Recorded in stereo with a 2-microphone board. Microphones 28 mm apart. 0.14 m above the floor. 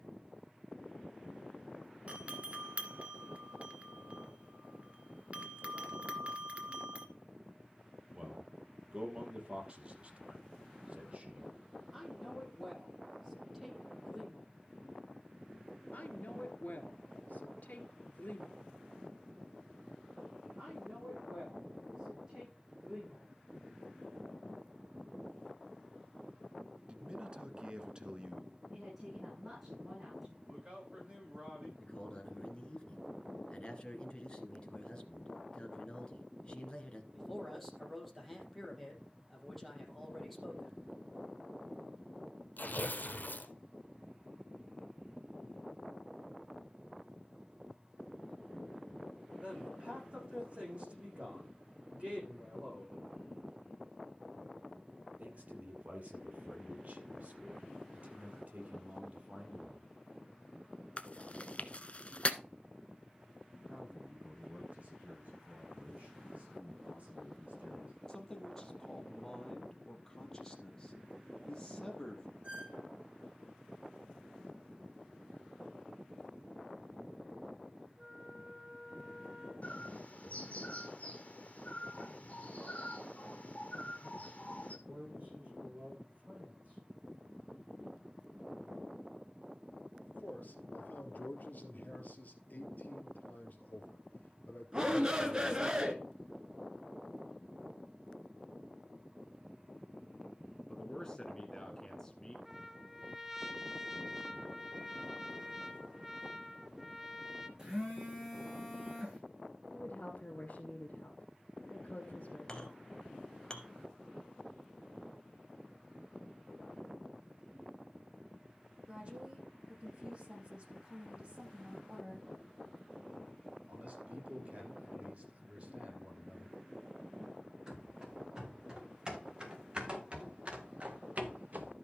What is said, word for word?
Well, go among the foxes this time, said she. I know it well, so take Gleeman. I know it well, so take Gleeman. I know it well, so take Gleeman. Did Minotaki ever tell you? It had taken up much and won out. Look out for him, Robbie. We called on her in the evening, and after introducing me to her husband, Count Rinaldi, she invited us. Before us arose the half pyramid, of which I have already spoken. Then packed up their things to be gone, Gabriel owed. Thanks to the advice of a friend at Chimney School, it did not take him long to find one. How can you go to work to security collaborations and possibly these days? Something which is called mind or consciousness is severed from George's and Harris's eighteen times over. But I Who knows this, hey? But the worst enemy thou canst meet. He would help her where she needed help. They closed his way. Gradually, her confused senses were coming into something like order. Honest people can at least understand one another.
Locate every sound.
2.1 s a doorbell: 40° right (ahead or behind), 2 m
8.1 s a man speaking: 35° right (ahead or behind), 3.5 m
11.9 s a woman speaking: 10° right (ahead or behind), 5.5 m
15.9 s a woman speaking: 55° left (ahead or behind), 2.0 m
20.6 s a woman speaking: 25° right (ahead or behind), 8 m
26.9 s a man speaking: 30° right (ahead or behind), 1.3 m
28.7 s a woman speaking: 10° right (ahead or behind), 7 m
30.4 s a man speaking: 35° right (ahead or behind), 7 m
31.8 s a man speaking: 25° left (ahead or behind), 2 m
37.1 s a man speaking: centre (ahead or behind), 4 m
42.6 s tearing paper: 65° left (ahead or behind), 1.7 m
49.4 s a man speaking: 40° right (ahead or behind), 7 m
55.2 s a man speaking: 50° right (ahead or behind), 4.5 m
61.0 s chewing: 40° left (ahead or behind), 0.9 m
63.7 s a man speaking: 50° right (ahead or behind), 8 m
68.1 s a man speaking: 15° left (ahead or behind), 3.5 m
72.4 s a squeak: 45° right (ahead or behind), 4.5 m
78.0 s a flute: 40° right (ahead or behind), 9.5 m
79.6 s a bird: 50° left (ahead or behind), 1.5 m
84.9 s a man speaking: 55° right (ahead or behind), 7.5 m
90.0 s a man speaking: 55° left (ahead or behind), 3 m
94.7 s a shout: 25° right (ahead or behind), 1.6 m
100.7 s a man speaking: 15° left (ahead or behind), 1.3 m
102.5 s a trumpet: 15° right (ahead or behind), 0.9 m
107.6 s a phone buzzing: 25° right (ahead or behind), 6 m
109.7 s a woman speaking: 40° left (ahead or behind), 2 m
112.5 s a clink: 20° left (ahead or behind), 1.6 m
118.9 s a woman speaking: 35° right (ahead or behind), 6 m
123.7 s a man speaking: 45° right (ahead or behind), 5 m
127.7 s running footsteps: 25° right (ahead or behind), 6.5 m; by 131.8 s 60° right (ahead or behind), 1.9 m